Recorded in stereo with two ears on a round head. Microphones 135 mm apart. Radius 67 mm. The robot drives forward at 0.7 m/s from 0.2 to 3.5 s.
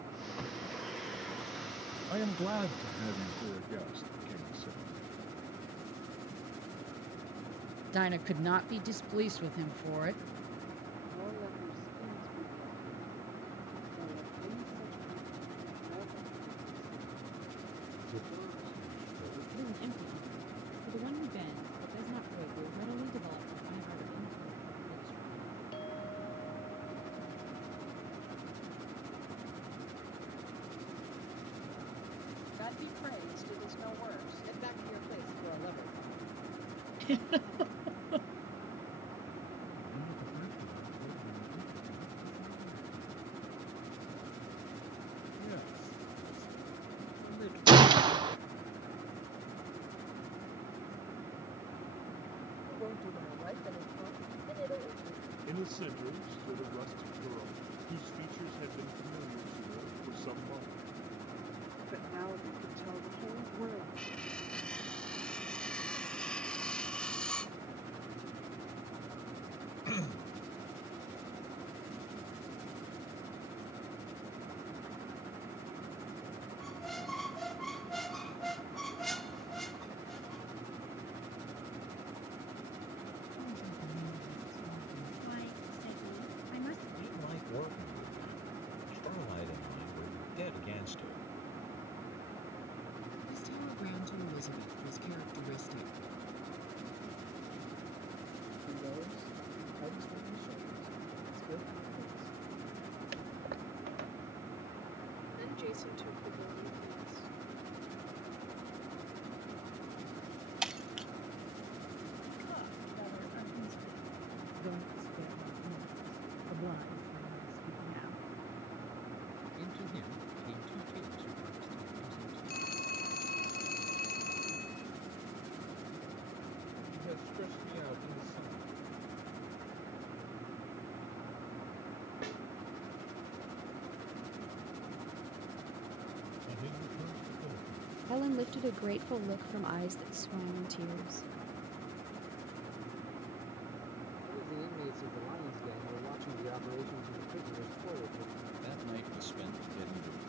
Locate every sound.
2.1 s a man speaking: 15° right (ahead or behind); by 5.0 s 10° right (ahead or behind)
7.9 s a woman speaking: 70° right (ahead or behind)
11.1 s a woman speaking: 35° right (ahead or behind)
17.9 s a man speaking: 55° right (ahead or behind)
19.5 s a woman speaking: 55° right (ahead or behind)
25.7 s a clink: 35° left (ahead or behind)
32.6 s a woman speaking: 25° left (ahead or behind)
34.5 s a man speaking: 50° left (ahead or behind)
37.0 s a giggle: 50° right (ahead or behind)
39.7 s a man speaking: 75° left (ahead or behind)
45.4 s a man speaking: 75° left (ahead or behind)
47.7 s a gunshot: 30° right (ahead or behind)
52.7 s a woman speaking: centre (ahead or behind)
55.5 s a man speaking: 30° right (ahead or behind)
61.9 s a woman speaking: 20° right (ahead or behind)
64.0 s cutlery clinking: 5° left (ahead or behind)
69.8 s throat clearing: 25° left (ahead or behind)
76.6 s a squeak: centre (ahead or behind)
83.4 s a woman speaking: 50° left (ahead or behind)
85.2 s a woman speaking: 85° left
87.0 s a man speaking: 45° left (ahead or behind)
93.3 s a woman speaking: 85° left
98.7 s a man speaking: 25° right (ahead or behind)
103.1 s a toilet flushing: 70° right (ahead or behind)
105.4 s a woman speaking: 75° right (ahead or behind)
110.6 s breaking glass: 5° right (ahead or behind)
112.3 s a woman speaking: 55° left (ahead or behind)
114.6 s a woman speaking: 65° right (ahead or behind)
119.6 s a man speaking: 5° right (ahead or behind)
122.5 s a phone ringing: 65° left (ahead or behind)
126.9 s a man speaking: 60° right (ahead or behind)
132.2 s a snare drum: 75° right (ahead or behind)
136.4 s a man speaking: 50° right (ahead or behind)
138.1 s a woman speaking: 35° right (ahead or behind)
144.3 s a man speaking: 25° right (ahead or behind)
148.6 s a man speaking: 45° right (ahead or behind)